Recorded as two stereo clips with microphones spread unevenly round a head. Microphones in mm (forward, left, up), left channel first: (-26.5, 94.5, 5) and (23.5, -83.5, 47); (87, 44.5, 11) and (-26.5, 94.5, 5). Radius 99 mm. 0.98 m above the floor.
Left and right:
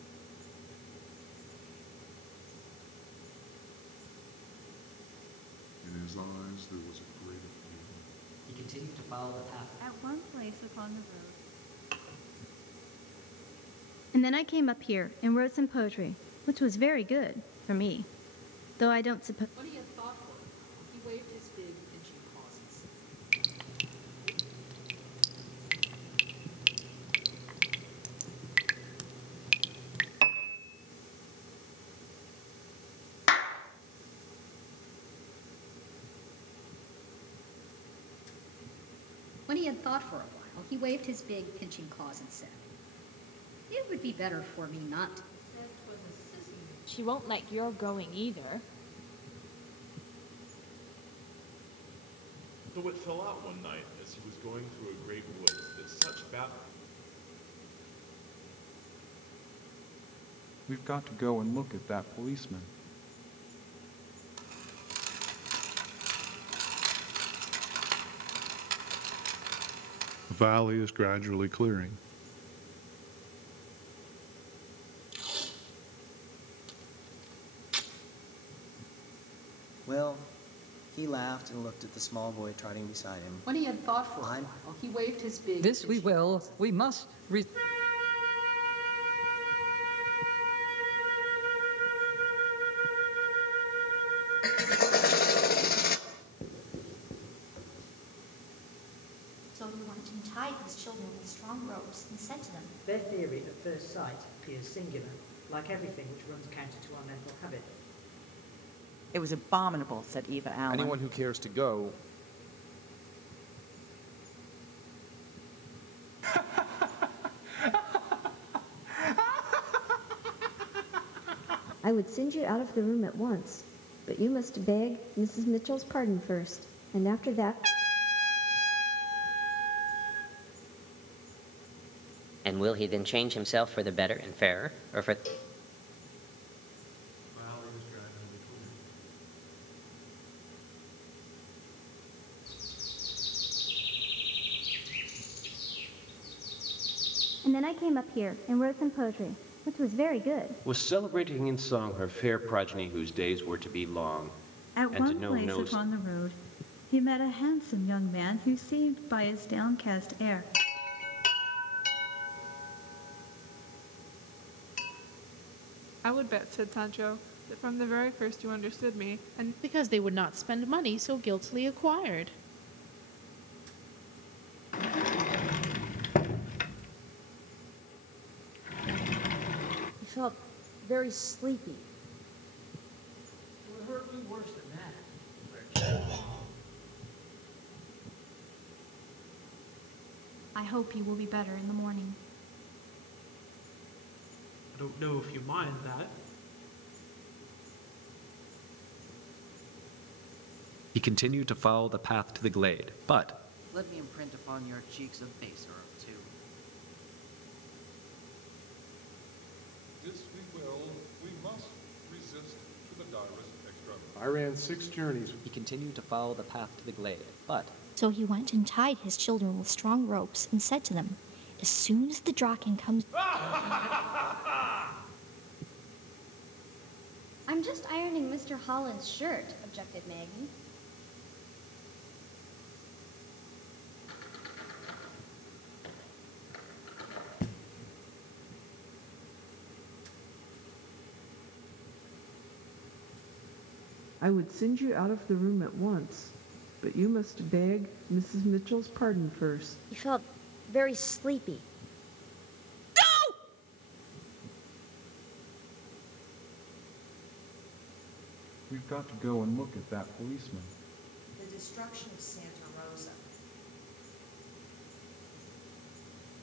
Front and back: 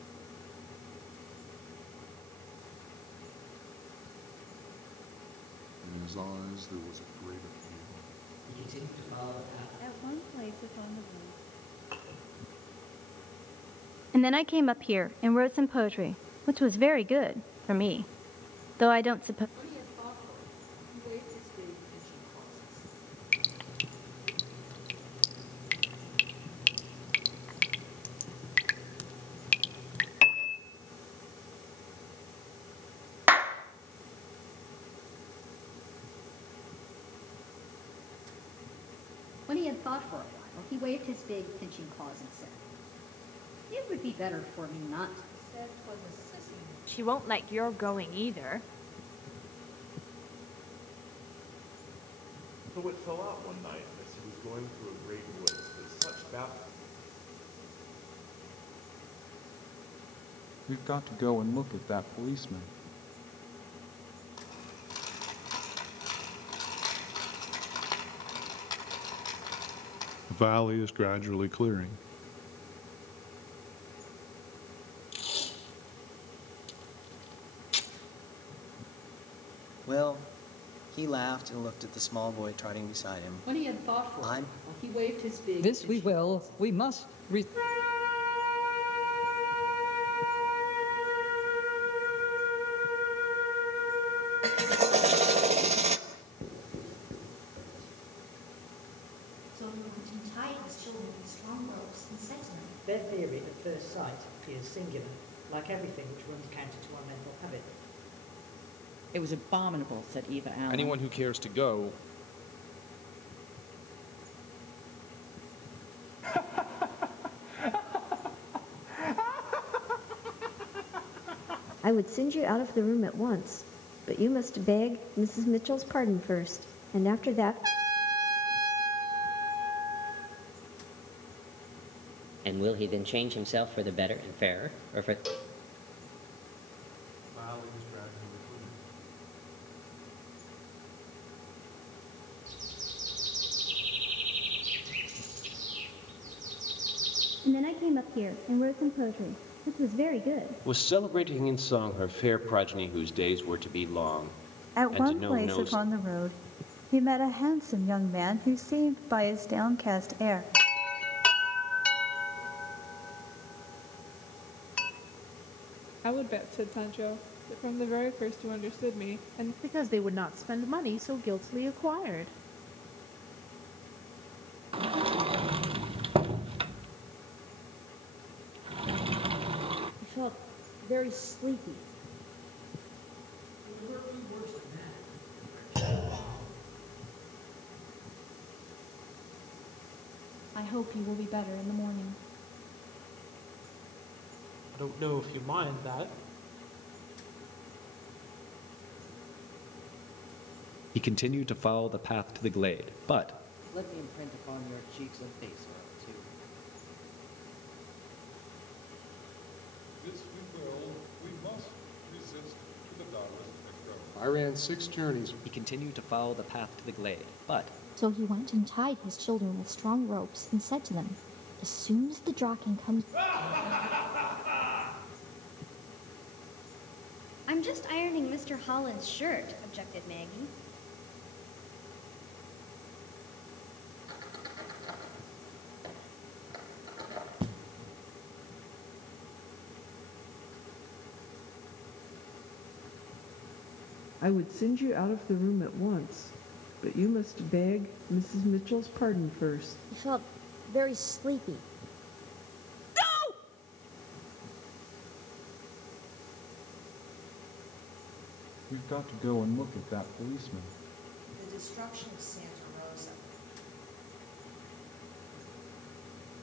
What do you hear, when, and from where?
5.8 s a man speaking: 120° left, 1.6 m; by 8.1 s 75° left, 2.5 m
8.5 s a man speaking: 160° right, 10 m
9.8 s a woman speaking: 80° right, 2.5 m
11.9 s dishes clattering: 125° right, 1.9 m
14.1 s a woman speaking: 75° left, 0.6 m
19.6 s a woman speaking: 135° right, 3.5 m
23.3 s dripping: 40° left, 0.9 m
30.2 s a piano: 10° right, 2 m
33.3 s a clap: 80° left, 2.0 m
39.5 s a woman speaking: 120° right, 2.5 m
45.3 s a woman speaking: 90° left, 6.5 m
46.9 s a woman speaking: 50° left, 1.1 m
52.8 s a man speaking: 125° right, 3.5 m
55.5 s a bell: 170° right, 0.8 m
60.7 s a man speaking: 25° left, 1.5 m
64.4 s a dropped coin: 80° right, 1.5 m
70.3 s a man speaking: 35° right, 0.6 m
75.1 s tape being pulled: 10° left, 2.5 m
79.9 s a man speaking: 35° left, 1.6 m
83.5 s a woman speaking: 150° right, 3.5 m
85.6 s a man speaking: 50° right, 0.8 m
87.5 s a flute: 125° right, 5 m
94.4 s a drill: 130° left, 1.4 m
96.1 s writing: 160° left, 4 m
99.5 s a woman speaking: 165° right, 7.5 m
102.9 s a man speaking: 145° left, 4 m
109.1 s a woman speaking: 155° right, 1.0 m
110.7 s a man speaking: 5° left, 0.9 m
116.2 s laughter: 110° right, 1.1 m
121.8 s a woman speaking: 45° left, 1.3 m
127.6 s a trumpet: 130° right, 2.5 m
132.4 s a man speaking: 170° right, 1.0 m
135.2 s a cowbell: 70° left, 1.7 m
137.2 s a man speaking: 110° left, 6.5 m
142.5 s a bird: 140° left, 4.5 m
147.4 s a woman speaking: 160° right, 1.0 m
150.7 s a man speaking: 20° left, 1.9 m
154.8 s a woman speaking: 90° left, 1.5 m
160.5 s a chime: 55° left, 1.9 m
166.0 s a woman speaking: 75° right, 1.0 m
169.6 s a woman speaking: 135° right, 0.7 m
174.7 s a sliding door: 125° left, 0.6 m
180.0 s a woman speaking: 150° right, 1.4 m
183.6 s a man speaking: 170° right, 7 m
185.8 s a clunk: 130° right, 2 m
190.6 s a woman speaking: 85° right, 2 m
194.7 s a woman speaking: 105° left, 2.5 m
200.9 s a man speaking: 60° right, 0.8 m
203.7 s a man speaking: 90° right, 1.7 m
210.0 s a man speaking: 45° right, 4 m
214.2 s a man speaking: 30° left, 2.5 m
215.4 s a man speaking: 5° right, 1.2 m
218.0 s a woman speaking: 135° right, 0.5 m
223.1 s laughter: 170° right, 6.5 m
227.5 s a woman speaking: straight ahead, 2.5 m
234.1 s a squeak: 100° left, 5.5 m
237.4 s an explosion: 120° left, 1.1 m
244.2 s a woman speaking: 40° right, 0.9 m
249.9 s a woman speaking: 165° left, 0.6 m
253.0 s a shout: 95° right, 0.5 m
258.7 s a man speaking: 25° left, 1.9 m
261.4 s a woman speaking: 150° left, 5.5 m